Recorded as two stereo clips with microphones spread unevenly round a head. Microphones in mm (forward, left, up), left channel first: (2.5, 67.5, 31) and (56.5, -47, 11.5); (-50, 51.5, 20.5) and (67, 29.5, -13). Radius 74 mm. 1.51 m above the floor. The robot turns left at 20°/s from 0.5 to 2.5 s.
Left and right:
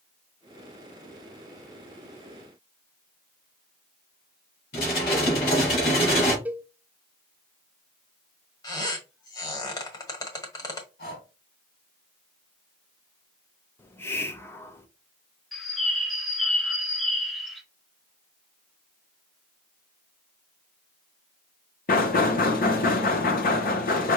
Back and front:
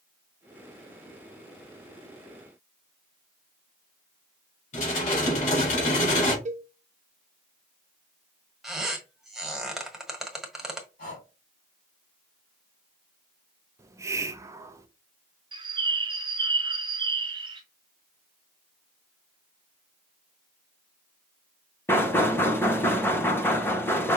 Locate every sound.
4.7 s dishes clattering: 145° left, 3.5 m
6.5 s a cowbell: 15° left, 0.7 m
8.6 s a squeak: 95° left, 1.5 m
11.0 s breathing: 150° left, 3 m
13.8 s a hiss: 65° left, 0.6 m
15.5 s a bird: 40° left, 1.0 m
21.9 s knocking: 95° left, 1.1 m